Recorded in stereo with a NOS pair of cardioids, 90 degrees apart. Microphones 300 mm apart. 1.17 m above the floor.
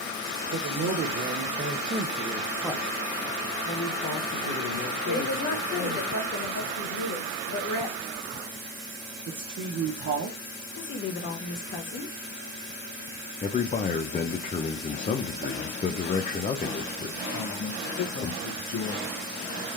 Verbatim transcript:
But the noted one came into his cut, and he thought that it was okay. It was not good to cut the next year, but rest. Did she leave Hall? He leave it all to his cousin. Every buyer then determines in some degree the direction of industry. Um,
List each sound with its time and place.
0.5 s a man speaking: 65° right, 1.2 m; by 6.0 s 70° left, 2 m
5.0 s a woman speaking: 70° left, 2.0 m
9.3 s a woman speaking: 60° right, 0.9 m
10.7 s a woman speaking: 40° left, 1.2 m
13.4 s a man speaking: 25° left, 0.5 m
17.3 s a man speaking: 60° left, 1.4 m